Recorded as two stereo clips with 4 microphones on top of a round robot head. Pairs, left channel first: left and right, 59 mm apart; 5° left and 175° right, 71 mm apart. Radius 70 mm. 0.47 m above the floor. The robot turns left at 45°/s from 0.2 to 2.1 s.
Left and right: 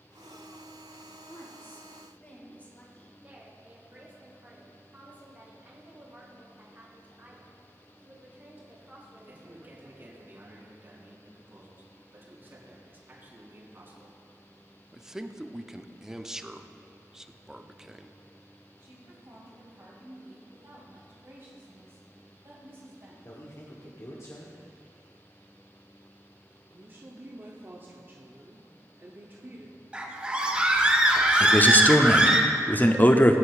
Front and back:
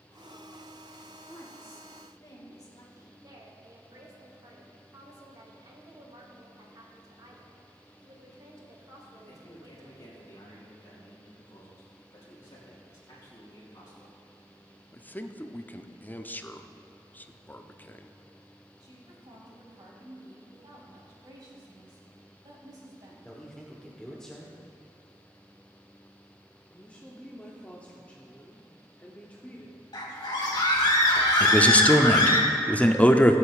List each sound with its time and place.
1.3 s a woman speaking: 70° left, 2.5 m; by 3.1 s 35° left, 2.5 m
3.2 s a woman speaking: 150° right, 2.5 m
9.2 s a man speaking: 40° right, 4.5 m
14.9 s a man speaking: 15° right, 0.7 m
18.8 s a woman speaking: 140° right, 3 m
23.2 s a man speaking: 85° left, 1.6 m
26.7 s a woman speaking: 60° right, 1.2 m
29.9 s a scream: 20° right, 3.5 m
31.4 s a man speaking: 65° left, 0.9 m